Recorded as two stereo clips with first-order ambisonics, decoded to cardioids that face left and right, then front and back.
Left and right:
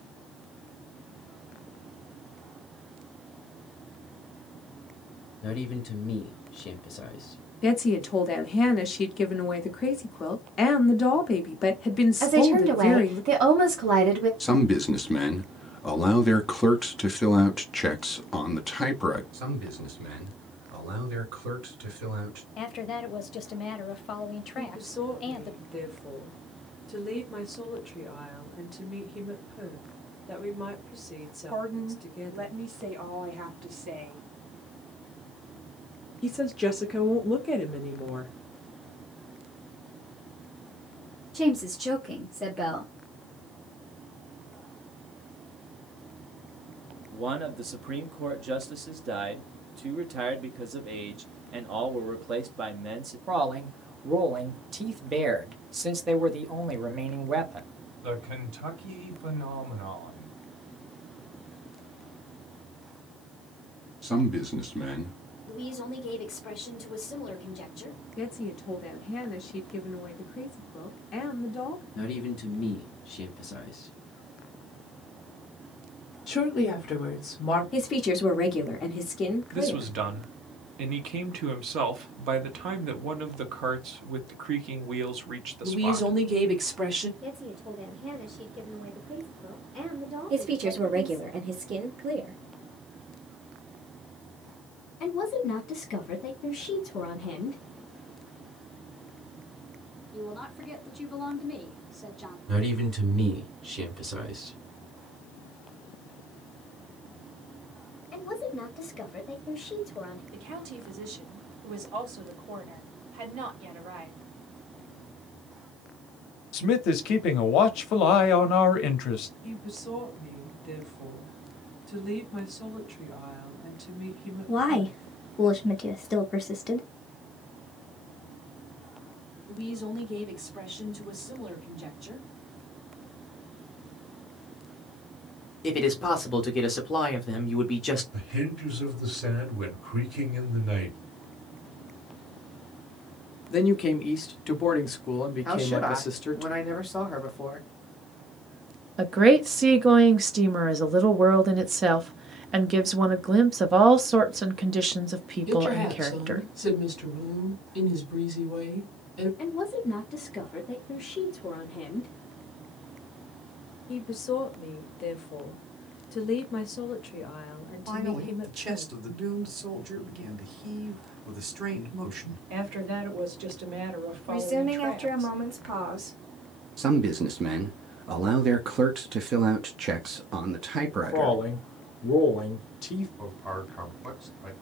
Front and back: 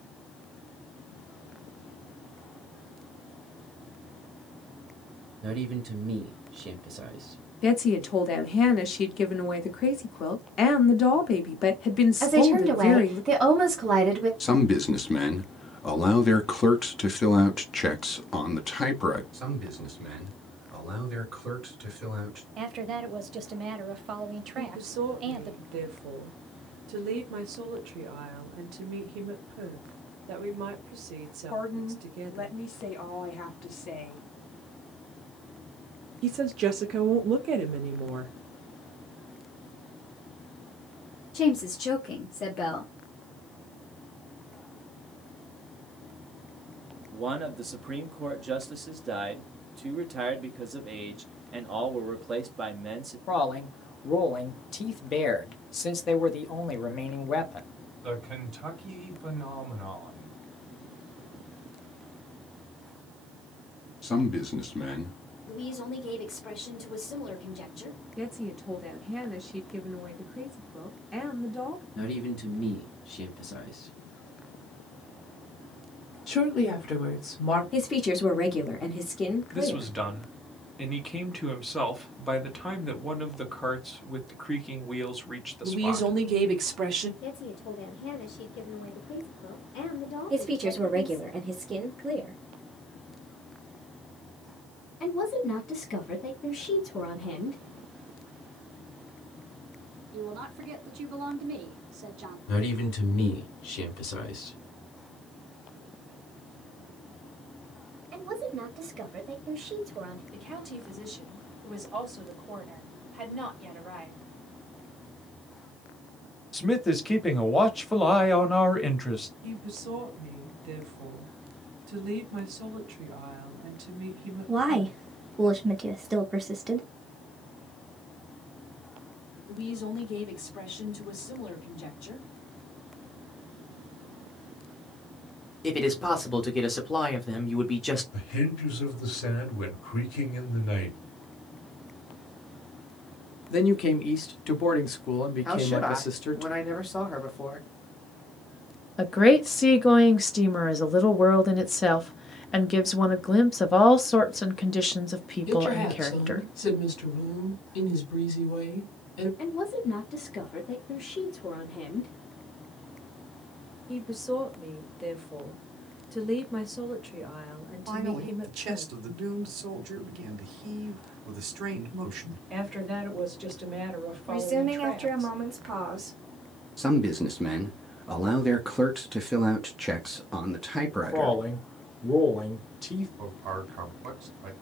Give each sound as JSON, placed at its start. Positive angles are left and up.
{"t": 5.4, "sound": "a man speaking", "azimuth_deg": 130, "distance_m": 0.7}
{"t": 7.6, "sound": "a woman speaking", "azimuth_deg": 40, "distance_m": 0.8}
{"t": 12.2, "sound": "a woman speaking", "azimuth_deg": -110, "distance_m": 1.1}
{"t": 14.4, "sound": "a man speaking", "azimuth_deg": 20, "distance_m": 0.5}
{"t": 19.3, "sound": "a man speaking", "azimuth_deg": -110, "distance_m": 2.0}
{"t": 22.6, "sound": "a woman speaking", "azimuth_deg": 135, "distance_m": 0.7}
{"t": 24.6, "sound": "a woman speaking", "azimuth_deg": 175, "distance_m": 0.9}
{"t": 31.5, "sound": "a woman speaking", "azimuth_deg": -40, "distance_m": 1.4}
{"t": 36.2, "sound": "a woman speaking", "azimuth_deg": 160, "distance_m": 0.7}
{"t": 41.3, "sound": "a woman speaking", "azimuth_deg": -15, "distance_m": 1.2}
{"t": 47.1, "sound": "a man speaking", "azimuth_deg": -120, "distance_m": 0.8}
{"t": 53.3, "sound": "a man speaking", "azimuth_deg": -35, "distance_m": 0.7}
{"t": 58.0, "sound": "a man speaking", "azimuth_deg": -110, "distance_m": 2.0}
{"t": 64.0, "sound": "a man speaking", "azimuth_deg": -20, "distance_m": 0.9}
{"t": 65.5, "sound": "a woman speaking", "azimuth_deg": 35, "distance_m": 1.3}
{"t": 68.2, "sound": "a woman speaking", "azimuth_deg": 80, "distance_m": 0.7}
{"t": 72.0, "sound": "a man speaking", "azimuth_deg": 50, "distance_m": 1.6}
{"t": 76.3, "sound": "a woman speaking", "azimuth_deg": 40, "distance_m": 1.1}
{"t": 77.7, "sound": "a woman speaking", "azimuth_deg": 40, "distance_m": 0.8}
{"t": 79.5, "sound": "a man speaking", "azimuth_deg": -85, "distance_m": 1.0}
{"t": 85.6, "sound": "a woman speaking", "azimuth_deg": -145, "distance_m": 1.1}
{"t": 87.2, "sound": "a woman speaking", "azimuth_deg": -10, "distance_m": 1.8}
{"t": 90.3, "sound": "a woman speaking", "azimuth_deg": -110, "distance_m": 1.6}
{"t": 95.0, "sound": "a woman speaking", "azimuth_deg": 55, "distance_m": 1.4}
{"t": 100.1, "sound": "a woman speaking", "azimuth_deg": 180, "distance_m": 1.6}
{"t": 102.5, "sound": "a man speaking", "azimuth_deg": -10, "distance_m": 2.0}
{"t": 108.1, "sound": "a woman speaking", "azimuth_deg": 155, "distance_m": 1.0}
{"t": 110.3, "sound": "a woman speaking", "azimuth_deg": -100, "distance_m": 1.9}
{"t": 116.5, "sound": "a man speaking", "azimuth_deg": 80, "distance_m": 0.8}
{"t": 119.4, "sound": "a woman speaking", "azimuth_deg": -165, "distance_m": 1.7}
{"t": 124.5, "sound": "a woman speaking", "azimuth_deg": 115, "distance_m": 0.6}
{"t": 129.4, "sound": "a woman speaking", "azimuth_deg": -5, "distance_m": 2.0}
{"t": 135.6, "sound": "a man speaking", "azimuth_deg": 55, "distance_m": 0.9}
{"t": 138.1, "sound": "a man speaking", "azimuth_deg": -15, "distance_m": 2.5}
{"t": 143.5, "sound": "a man speaking", "azimuth_deg": 30, "distance_m": 0.7}
{"t": 145.4, "sound": "a man speaking", "azimuth_deg": 30, "distance_m": 0.8}
{"t": 149.0, "sound": "a woman speaking", "azimuth_deg": -55, "distance_m": 0.5}
{"t": 155.5, "sound": "a woman speaking", "azimuth_deg": -15, "distance_m": 2.5}
{"t": 159.4, "sound": "a woman speaking", "azimuth_deg": 25, "distance_m": 0.9}
{"t": 163.9, "sound": "a woman speaking", "azimuth_deg": 85, "distance_m": 0.8}
{"t": 167.9, "sound": "a man speaking", "azimuth_deg": -145, "distance_m": 1.6}
{"t": 172.5, "sound": "a woman speaking", "azimuth_deg": -95, "distance_m": 1.8}
{"t": 174.3, "sound": "a woman speaking", "azimuth_deg": -115, "distance_m": 1.5}
{"t": 176.8, "sound": "a man speaking", "azimuth_deg": -90, "distance_m": 0.5}
{"t": 181.0, "sound": "a man speaking", "azimuth_deg": 70, "distance_m": 0.8}
{"t": 183.2, "sound": "a man speaking", "azimuth_deg": -170, "distance_m": 1.7}